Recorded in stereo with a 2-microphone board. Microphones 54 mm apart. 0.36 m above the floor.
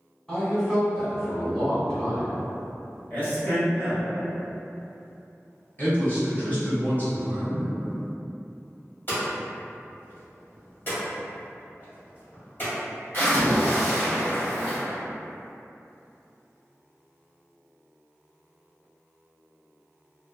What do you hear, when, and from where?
0.3 s a man speaking: 10° left (ahead or behind), 1.6 m
3.1 s a man speaking: 35° left (ahead or behind), 1.2 m
5.8 s a man speaking: 30° left (ahead or behind), 1.3 m
9.1 s hammering: 40° left (ahead or behind), 1.5 m
13.1 s a splash: 50° left (ahead or behind), 1.4 m